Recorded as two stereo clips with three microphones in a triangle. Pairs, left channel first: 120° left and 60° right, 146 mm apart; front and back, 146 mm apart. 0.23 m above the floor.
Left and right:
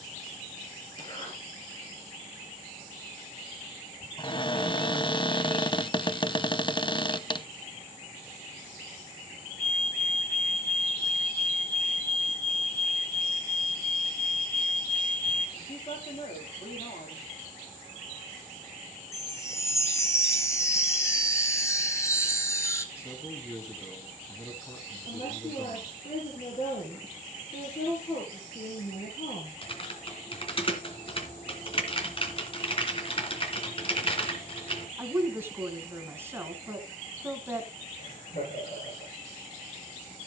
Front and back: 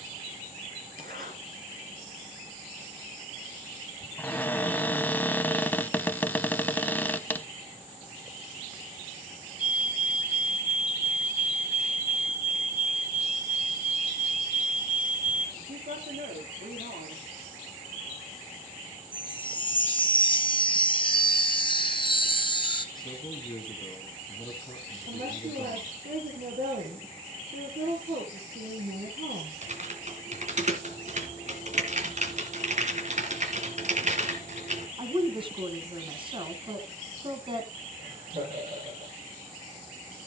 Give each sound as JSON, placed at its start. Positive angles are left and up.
{"t": 1.0, "sound": "a zipper", "azimuth_deg": 175, "distance_m": 5.5}
{"t": 4.2, "sound": "a cupboard door", "azimuth_deg": 70, "distance_m": 0.5}
{"t": 9.6, "sound": "a fire alarm", "azimuth_deg": 155, "distance_m": 6.5}
{"t": 15.6, "sound": "a woman speaking", "azimuth_deg": 165, "distance_m": 5.5}
{"t": 19.1, "sound": "a chime", "azimuth_deg": 50, "distance_m": 1.4}
{"t": 22.9, "sound": "a man speaking", "azimuth_deg": 50, "distance_m": 2.5}
{"t": 25.1, "sound": "a woman speaking", "azimuth_deg": 165, "distance_m": 3.5}
{"t": 29.6, "sound": "typing on a keyboard", "azimuth_deg": 165, "distance_m": 2.5}
{"t": 35.0, "sound": "a woman speaking", "azimuth_deg": -130, "distance_m": 2.0}
{"t": 38.0, "sound": "laughter", "azimuth_deg": 140, "distance_m": 8.5}